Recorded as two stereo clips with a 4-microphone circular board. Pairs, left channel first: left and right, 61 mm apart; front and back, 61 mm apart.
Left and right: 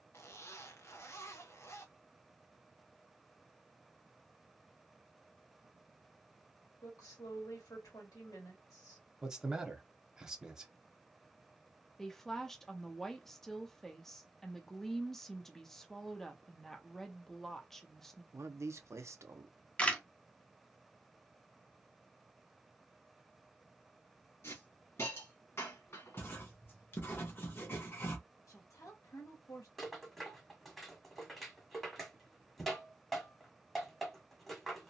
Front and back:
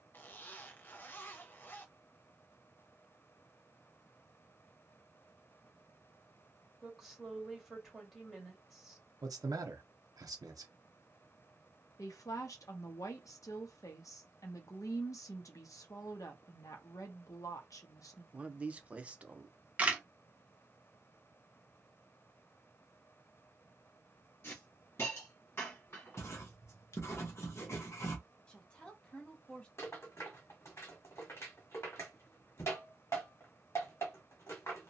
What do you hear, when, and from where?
0.1 s a zipper: 55° left, 0.6 m
6.8 s a woman speaking: 90° left, 1.7 m
9.2 s a man speaking: 170° right, 0.7 m
12.0 s a woman speaking: 5° left, 0.6 m
18.3 s a man speaking: 115° right, 0.5 m
19.8 s a camera shutter: 135° left, 0.6 m
24.4 s a hiss: 45° left, 1.5 m
26.2 s writing: 40° left, 0.9 m
28.5 s a woman speaking: 70° left, 0.7 m
29.8 s a rattle: 5° left, 1.3 m